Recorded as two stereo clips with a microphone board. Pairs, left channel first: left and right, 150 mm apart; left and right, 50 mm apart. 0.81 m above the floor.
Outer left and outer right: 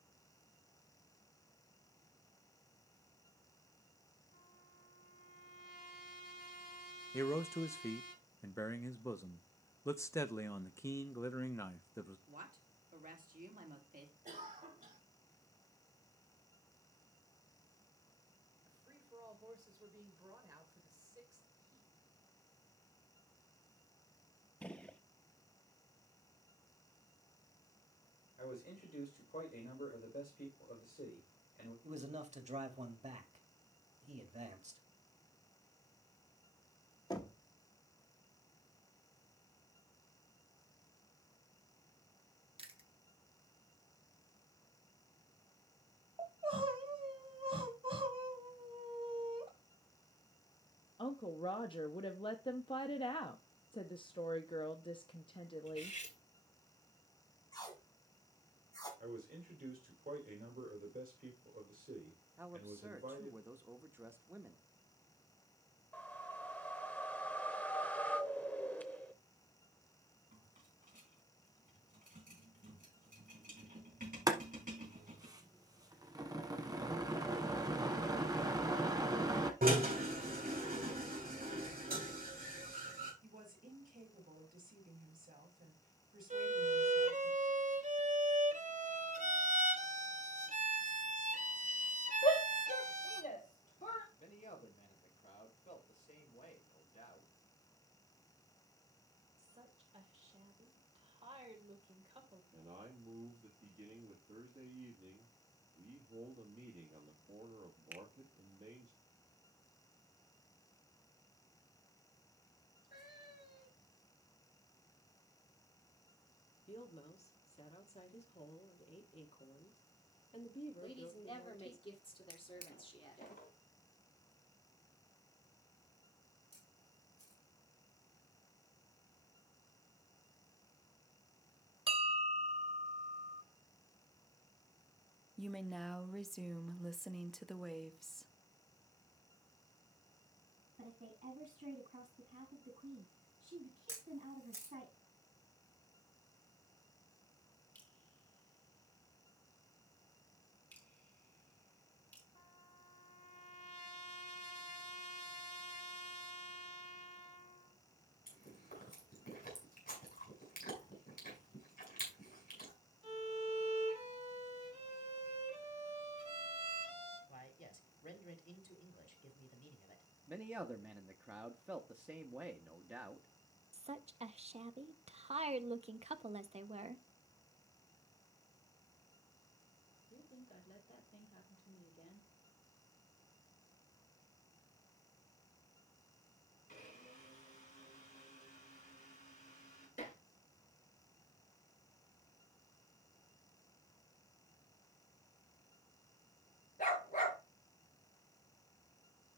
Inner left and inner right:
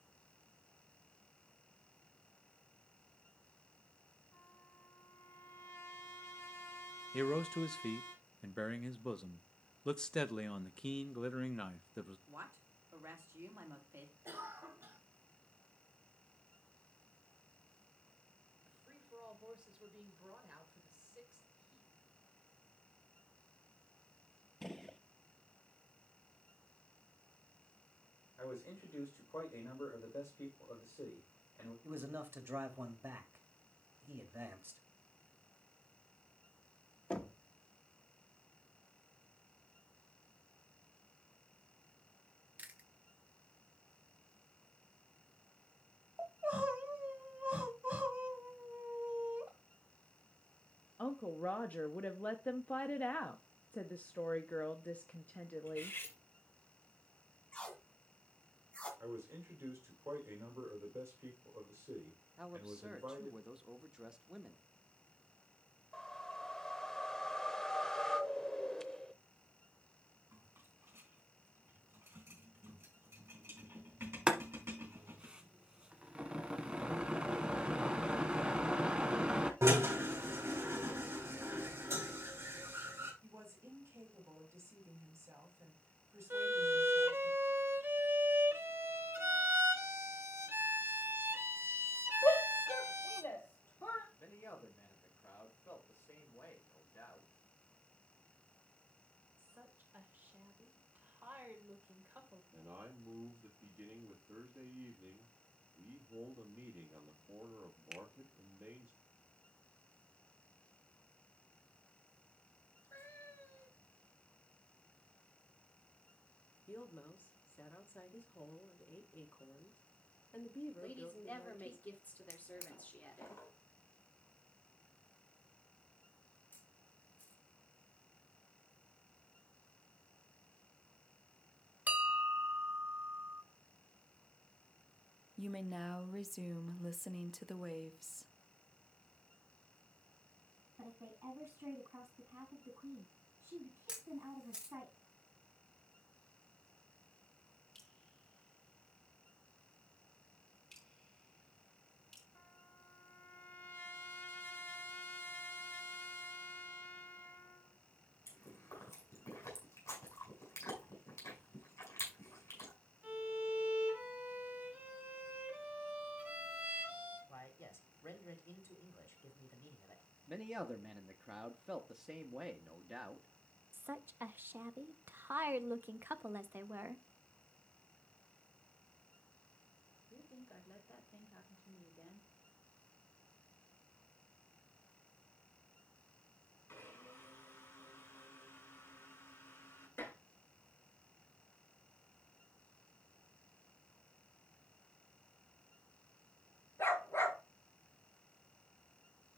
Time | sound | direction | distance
4.3 | a trumpet | 80° left | 4 m
7.1 | a man speaking | 20° left (ahead or behind) | 0.6 m
12.3 | a woman speaking | 65° right (ahead or behind) | 2.0 m
14.2 | a cough | 60° right (ahead or behind) | 1.8 m
18.6 | a woman speaking | 25° right (ahead or behind) | 2.5 m
24.6 | a gunshot | 10° left (ahead or behind) | 0.7 m
28.4 | a man speaking | 80° left | 3 m
31.8 | a man speaking | 50° right (ahead or behind) | 1.6 m
37.1 | knocking | 25° left (ahead or behind) | 0.8 m
42.6 | chewing | 40° right (ahead or behind) | 1.0 m
46.2 | crying | 40° right (ahead or behind) | 1.7 m
51.0 | a woman speaking | 35° left (ahead or behind) | 0.6 m
55.7 | cutlery clinking | 55° left (ahead or behind) | 1.5 m
57.5 | tape being pulled | 25° left (ahead or behind) | 2 m
59.0 | a man speaking | 70° right (ahead or behind) | 2 m
62.4 | a man speaking | 15° right (ahead or behind) | 0.9 m
65.9 | a whoosh | 10° left (ahead or behind) | 0.8 m
70.3 | a rattle | 65° right (ahead or behind) | 4 m
74.3 | boiling | 25° right (ahead or behind) | 1.2 m
79.6 | a drill | 75° right (ahead or behind) | 4 m
83.2 | a woman speaking | 75° right (ahead or behind) | 5 m
86.3 | a violin | 55° right (ahead or behind) | 1.1 m
92.2 | a shout | 60° left (ahead or behind) | 1.3 m
94.2 | a man speaking | 55° left (ahead or behind) | 3 m
99.4 | a woman speaking | 45° right (ahead or behind) | 3.5 m
102.5 | a man speaking | 55° right (ahead or behind) | 1.5 m
107.9 | a finger snap | 10° right (ahead or behind) | 0.7 m
112.8 | a cat meowing | 85° left | 5.5 m
116.7 | a woman speaking | 45° left (ahead or behind) | 1.8 m
120.8 | a woman speaking | 35° left (ahead or behind) | 2 m
122.3 | a drawer | 75° left (ahead or behind) | 1.7 m
126.5 | a camera shutter | 45° left (ahead or behind) | 3.5 m
131.9 | a bell | 40° right (ahead or behind) | 0.7 m
135.4 | a woman speaking | centre (ahead or behind) | 0.7 m
140.8 | a woman speaking | 70° right (ahead or behind) | 5.5 m
143.9 | a camera shutter | 20° right (ahead or behind) | 2.5 m
147.8 | dripping | 10° left (ahead or behind) | 3 m
152.3 | a trumpet | 55° left (ahead or behind) | 1.3 m
158.3 | chewing | 85° left | 4.5 m
163.0 | a violin | 40° right (ahead or behind) | 2.5 m
167.3 | a man speaking | 65° left (ahead or behind) | 1.8 m
170.3 | a man speaking | 10° right (ahead or behind) | 0.6 m
173.7 | a woman speaking | 45° right (ahead or behind) | 0.6 m
180.1 | a woman speaking | 55° left (ahead or behind) | 3 m
186.7 | a blender | 70° left (ahead or behind) | 5.5 m
190.0 | dishes clattering | 60° left (ahead or behind) | 5.5 m
196.8 | a dog barking | 70° left (ahead or behind) | 5.5 m